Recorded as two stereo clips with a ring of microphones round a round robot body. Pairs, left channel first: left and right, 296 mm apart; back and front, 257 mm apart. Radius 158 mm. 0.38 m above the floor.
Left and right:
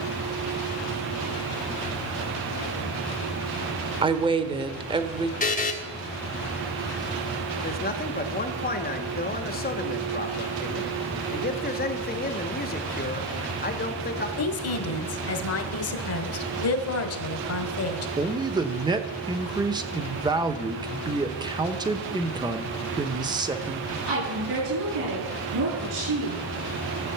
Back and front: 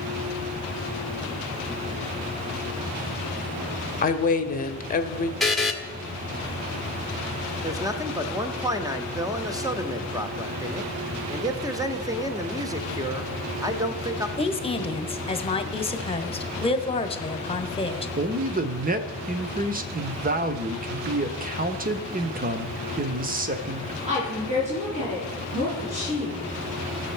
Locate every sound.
4.0 s a woman speaking: 150° right, 1.1 m
5.4 s a buzzer: 90° left, 1.5 m
7.6 s a man speaking: 65° left, 1.4 m
14.4 s a woman speaking: 115° left, 1.4 m
18.2 s a man speaking: 25° right, 1.0 m
24.0 s a woman speaking: 70° right, 8.5 m